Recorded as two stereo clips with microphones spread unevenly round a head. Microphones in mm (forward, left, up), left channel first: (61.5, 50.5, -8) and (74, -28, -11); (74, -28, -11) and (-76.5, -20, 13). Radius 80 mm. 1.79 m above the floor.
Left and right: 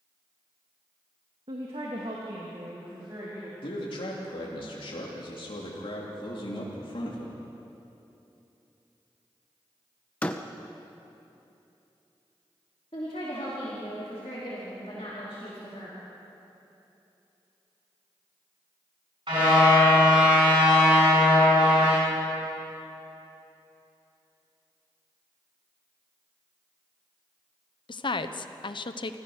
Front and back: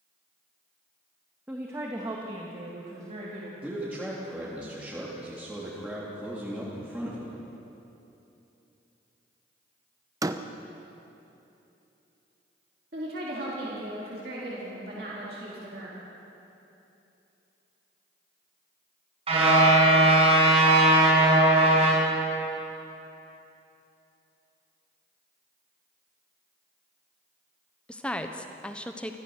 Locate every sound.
1.5 s a woman speaking: 105° right, 1.9 m; by 3.5 s 150° right, 3.5 m
3.6 s a man speaking: 95° left, 3 m
10.2 s a door slam: 155° left, 0.8 m
12.9 s a woman speaking: 145° left, 4.5 m
19.3 s a car horn: 135° right, 7 m
27.9 s a woman speaking: 85° left, 1.0 m